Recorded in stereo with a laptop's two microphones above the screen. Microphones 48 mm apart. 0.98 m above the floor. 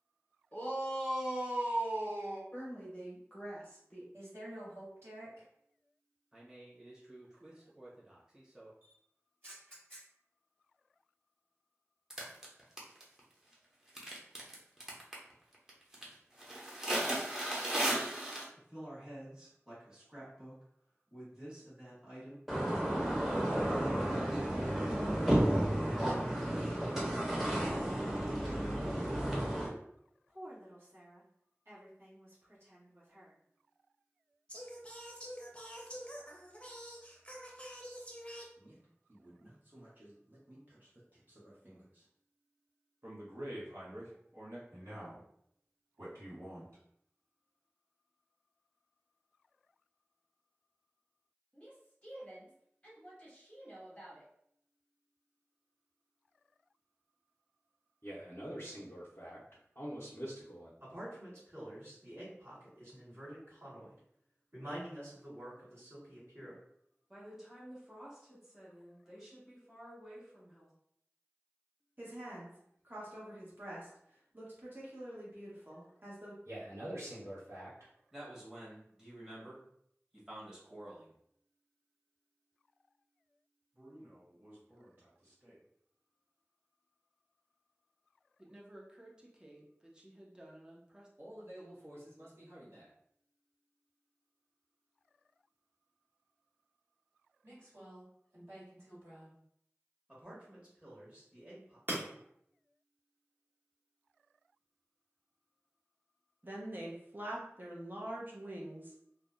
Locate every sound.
0.5 s a shout: 30° left (ahead or behind), 0.6 m; by 2.4 s 50° right (ahead or behind), 0.9 m
2.5 s a woman speaking: 25° left (ahead or behind), 0.8 m
4.1 s a woman speaking: 65° right (ahead or behind), 1.8 m
6.3 s a man speaking: 10° right (ahead or behind), 0.9 m
8.8 s a camera shutter: 50° right (ahead or behind), 1.8 m
12.1 s a crack: 10° right (ahead or behind), 0.7 m
18.6 s a man speaking: 15° right (ahead or behind), 1.0 m
22.5 s a door slam: 5° right (ahead or behind), 0.7 m
30.3 s a woman speaking: 55° right (ahead or behind), 1.2 m
34.5 s singing: 20° left (ahead or behind), 0.6 m
38.6 s a man speaking: 40° right (ahead or behind), 1.0 m
43.0 s a man speaking: 60° right (ahead or behind), 0.9 m
44.7 s a man speaking: 65° right (ahead or behind), 1.9 m
51.5 s a woman speaking: 25° left (ahead or behind), 0.9 m
58.0 s a man speaking: 50° left (ahead or behind), 0.5 m
60.8 s a man speaking: 55° right (ahead or behind), 1.8 m
67.1 s a woman speaking: 5° right (ahead or behind), 0.8 m
72.0 s a woman speaking: 40° right (ahead or behind), 1.1 m
76.5 s a man speaking: 65° right (ahead or behind), 1.3 m
78.1 s a man speaking: 15° right (ahead or behind), 1.2 m
83.7 s a man speaking: 40° right (ahead or behind), 1.7 m
88.4 s a woman speaking: 15° right (ahead or behind), 0.6 m
91.2 s a man speaking: 55° right (ahead or behind), 0.9 m
97.4 s a woman speaking: 55° right (ahead or behind), 1.8 m
100.1 s a man speaking: 25° right (ahead or behind), 1.3 m
101.9 s breaking glass: 45° right (ahead or behind), 1.1 m
106.4 s a woman speaking: 40° right (ahead or behind), 0.5 m